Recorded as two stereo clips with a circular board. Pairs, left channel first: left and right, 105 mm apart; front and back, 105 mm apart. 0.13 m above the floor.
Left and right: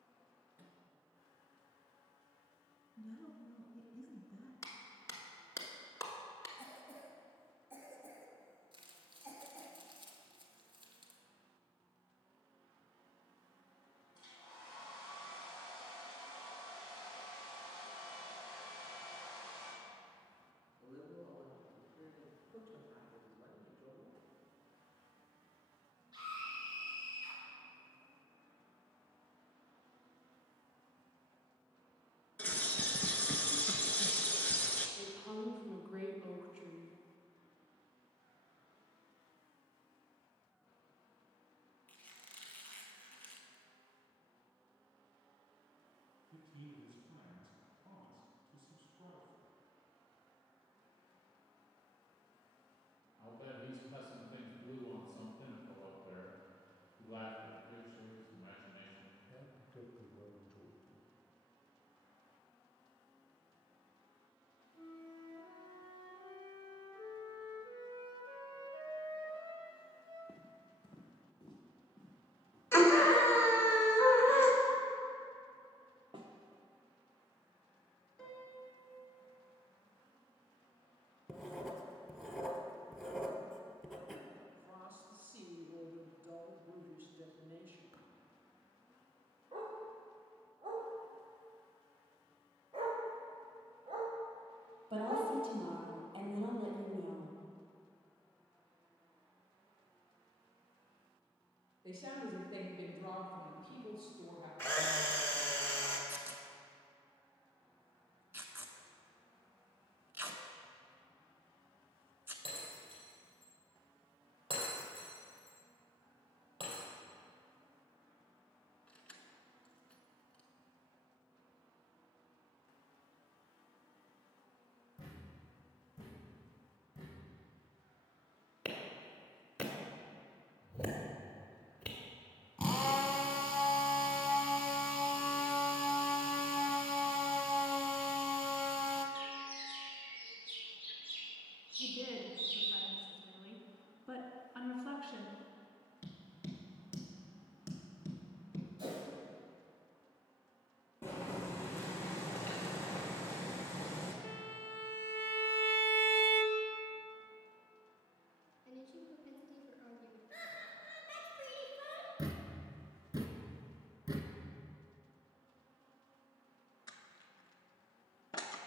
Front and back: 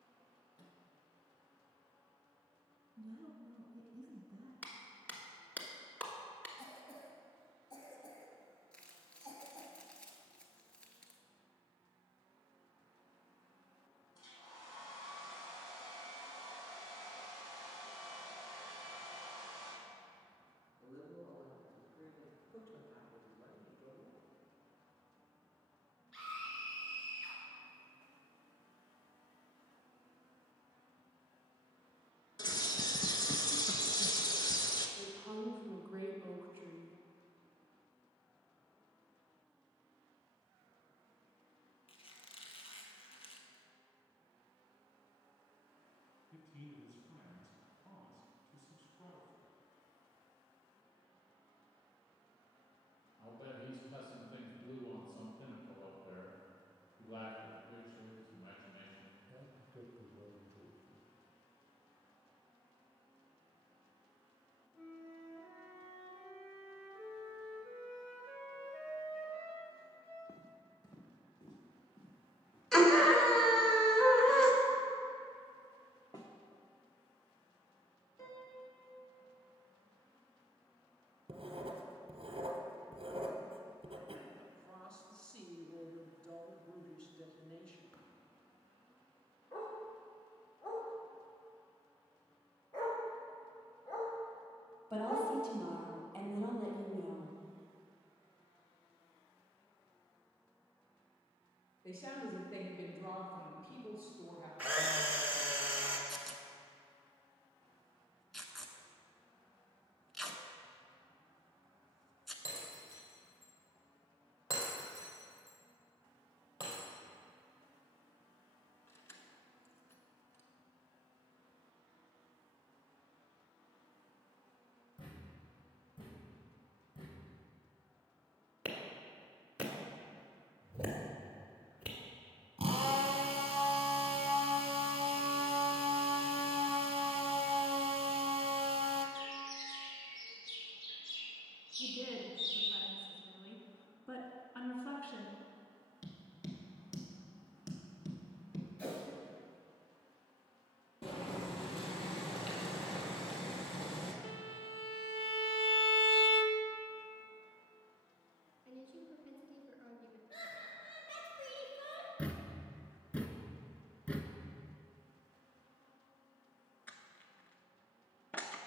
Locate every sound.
0.6 s a microwave: 30° right, 1.4 m
3.0 s a woman speaking: 165° left, 1.8 m
4.6 s a clap: 60° left, 1.1 m
6.6 s a cough: 30° right, 1.9 m
8.7 s crumpling: 80° right, 0.9 m
14.2 s a hair dryer: 40° left, 3 m
20.8 s a man speaking: 25° right, 1.6 m
22.4 s a man speaking: 45° right, 2 m
26.1 s a scream: 85° right, 1.8 m
32.4 s a bird: 25° left, 0.6 m
35.0 s a woman speaking: 155° right, 1.1 m
41.9 s a squeak: 15° left, 0.8 m
46.3 s a man speaking: 70° right, 3 m
53.2 s a man speaking: 40° left, 2.5 m
59.3 s a man speaking: 165° left, 1.4 m
64.7 s a flute: 80° right, 1.8 m
70.3 s footsteps: 65° left, 0.9 m; by 72.6 s 40° left, 4.5 m
72.7 s a scream: 75° left, 1.5 m
76.1 s a snare drum: 50° right, 1.6 m
78.2 s a piano: 10° left, 1.7 m
81.3 s writing: 175° left, 1.0 m
84.4 s a woman speaking: 60° right, 1.1 m
87.9 s tapping: 70° right, 1.5 m
89.5 s a dog barking: 50° right, 3 m
94.9 s a woman speaking: 65° right, 2.5 m
101.8 s a woman speaking: 50° right, 2.5 m
104.6 s a camera shutter: 125° left, 1.0 m
106.1 s tearing paper: 85° right, 0.7 m
112.5 s breaking glass: 60° right, 2.5 m
118.9 s keys jangling: 25° left, 0.8 m
125.0 s a thud: 40° left, 2.5 m
128.7 s a clap: 140° left, 1.3 m
132.6 s a drill: 165° left, 1.1 m
139.2 s a bird: 20° right, 1.4 m
141.8 s a woman speaking: 25° right, 1.4 m
146.0 s tapping: 35° left, 1.4 m
148.8 s a whoosh: 75° right, 2 m
151.0 s boiling: 25° left, 1.3 m
154.2 s a violin: 25° left, 0.5 m
158.7 s a woman speaking: 110° left, 1.3 m
160.3 s laughter: 25° left, 2 m
162.2 s a thud: 70° right, 0.7 m
166.9 s crushing: 70° left, 0.7 m